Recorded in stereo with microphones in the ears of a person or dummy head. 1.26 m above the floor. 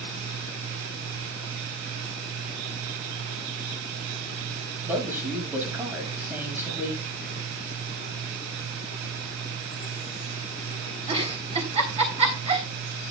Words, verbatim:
Close you was a card saying simply.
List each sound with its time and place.
4.8 s a man speaking: 10° right (ahead or behind), 6.5 m
11.1 s a giggle: 35° right (ahead or behind), 3 m